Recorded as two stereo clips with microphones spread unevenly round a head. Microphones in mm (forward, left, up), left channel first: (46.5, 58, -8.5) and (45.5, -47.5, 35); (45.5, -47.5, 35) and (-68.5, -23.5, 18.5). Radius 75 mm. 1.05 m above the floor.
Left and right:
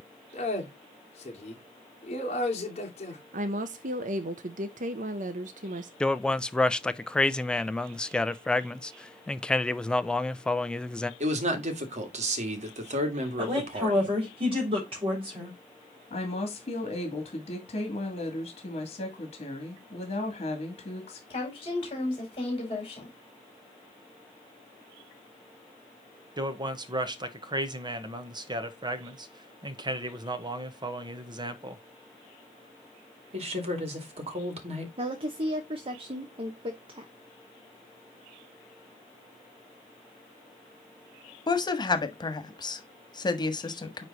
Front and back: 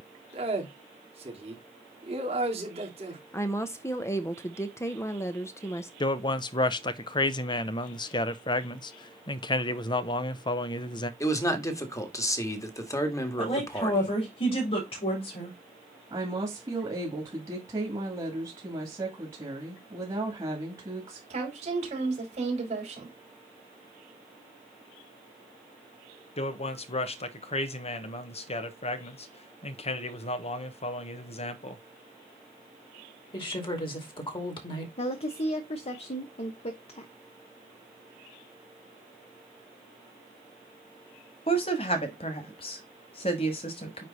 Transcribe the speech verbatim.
Uh, said he. You are the doctor. I must feel able to dictate my letters to my... Joe at once rushed like a crazy man among the scattered fragments, and Kennedy was not long in following his example. It was not difficult to see that the third member of the party... However, he did look towards her. I must feel able to dictate my letters to my secretary without having to... Ex couched in terms of feigned devotion. Joe at once rushed like a crazy man among the scattered fragments, and Kennedy was not long in following his example. It shivered as if the cold night... Delicacy of perception and quick tact. Force of habit, perhaps, said the assistant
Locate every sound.
0.3 s a man speaking: 125° left, 2.5 m
3.3 s a woman speaking: 80° right, 0.8 m
6.0 s a man speaking: 35° left, 0.6 m
11.2 s a man speaking: 75° right, 1.7 m
13.4 s a woman speaking: 50° right, 3.5 m
16.1 s a woman speaking: 115° left, 2.5 m
21.3 s a woman speaking: 135° left, 4.5 m
26.4 s a man speaking: 30° right, 1.2 m
33.3 s a woman speaking: 60° right, 2.5 m
35.0 s a woman speaking: 45° right, 1.1 m
41.5 s a woman speaking: 40° left, 1.4 m